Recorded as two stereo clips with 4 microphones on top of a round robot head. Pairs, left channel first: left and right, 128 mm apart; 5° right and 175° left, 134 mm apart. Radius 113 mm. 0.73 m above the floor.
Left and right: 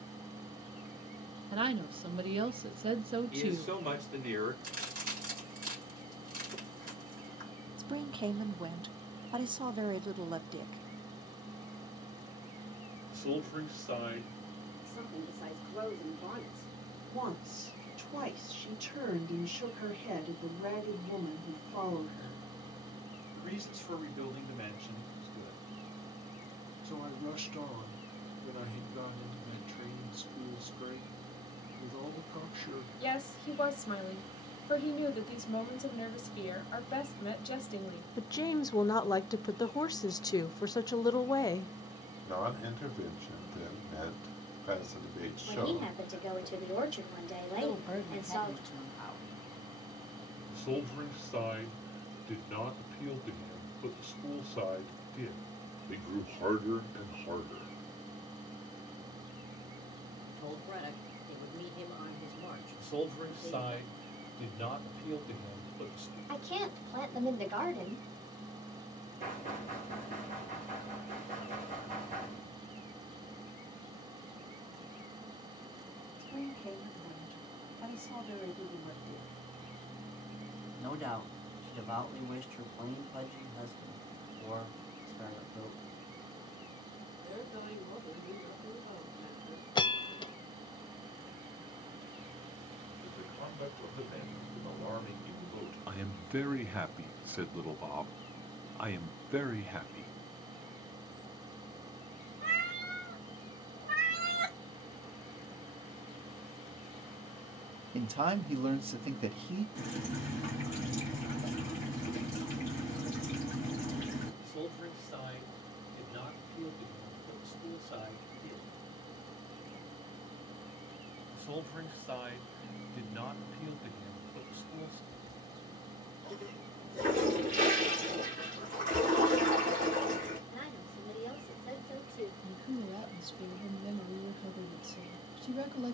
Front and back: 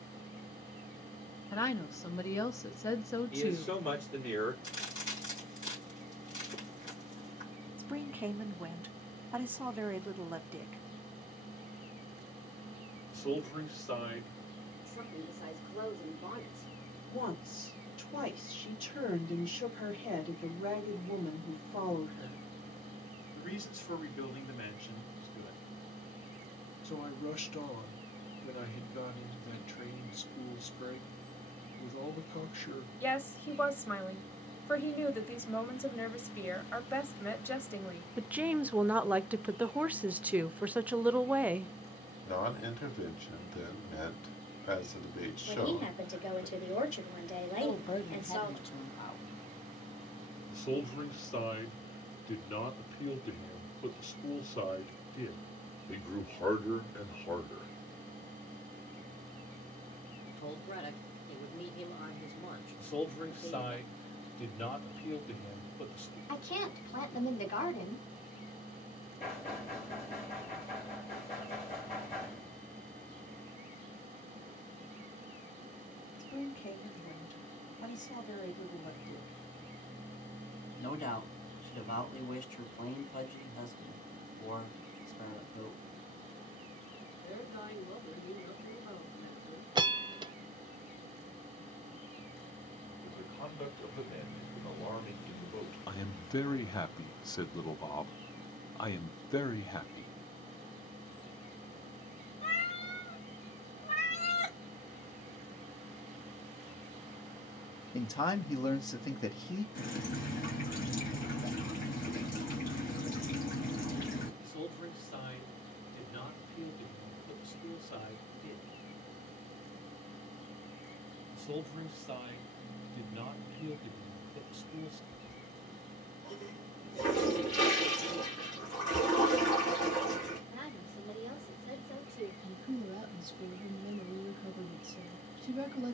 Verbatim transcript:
And I know somebody else that said so too. He is so much the nearer. Spring came and went, but I saw very little of Dick. Sultry sighed. Something besides clothes and bonnets. Once, twice, she turned and shook her head at the ragged woman who followed her. The reasons for rebuilding the mansion was good. So I rushed on when I had got into that training school scrape with all the cocksure. Yes, he was smiling, for he knew that these moments of nervous fear are best met jestingly. But James will not like to put the horses to for such a little way. Non-intervention then meant, as the debate showed, when he happened to go into the orchard one day late and saw the soldiering side did not appeal to him, but the school side did. They grew harder and harder. He told Braddock he would meet him on his march. The soldiering side did not appeal to him, but the school... I can't plant them in the garden. Spring came and went, but I saw very little of Dick. No doubt, she devoutly wished her plain pudgy husband wore a scarlet coat. Their dying mother knew nothing about Patrick. But the conduct of the men had been alarming in the boat. I am very happy, said little Bob. I am very happy. In time, he learns to think that he... The soldiering side did not appeal to him, but the school side did. The soldiering side did not appeal to him, but the school side... And I know somebody else that said so too. In a cooler atmosphere, her memory recovered itself. She recollected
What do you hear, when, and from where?
1.5 s a woman speaking: 65° right, 0.6 m
3.3 s a man speaking: 80° right, 2.5 m
4.6 s a crack: 70° right, 3 m
7.8 s a woman speaking: 115° right, 0.5 m
13.1 s a man speaking: 80° right, 2.5 m
14.8 s a woman speaking: 55° right, 3.5 m
17.1 s a woman speaking: 60° right, 3 m
23.4 s a man speaking: 45° right, 2 m
26.8 s a man speaking: 40° right, 1.3 m
33.0 s a woman speaking: 60° left, 1.1 m
38.2 s a woman speaking: 105° left, 0.5 m
42.2 s a man speaking: 20° right, 2.0 m
45.5 s a woman speaking: 35° right, 2.5 m
47.6 s a woman speaking: 5° left, 1.1 m
50.5 s a man speaking: 15° right, 2 m
55.9 s a man speaking: 85° right, 2.0 m
60.3 s a man speaking: 50° right, 2.5 m
62.8 s a man speaking: 50° right, 2.5 m
66.3 s a woman speaking: 25° right, 2.5 m
69.2 s knocking: 55° right, 2.5 m
76.2 s a woman speaking: 15° right, 1.7 m
80.8 s a man speaking: 15° right, 1.9 m
87.2 s a woman speaking: 30° right, 3.5 m
89.8 s a bell: 130° left, 0.6 m
93.0 s a man speaking: 75° right, 3.5 m
95.9 s a man speaking: 25° right, 0.6 m
102.4 s a cat meowing: 65° right, 0.6 m
107.9 s a man speaking: 60° right, 0.8 m
109.8 s dripping: 25° right, 3 m
114.4 s a man speaking: 30° right, 3 m
121.3 s a man speaking: 160° right, 1.1 m
125.1 s a toilet flushing: 70° right, 2.5 m
130.5 s a woman speaking: 60° right, 4 m
132.4 s a woman speaking: 130° right, 1.9 m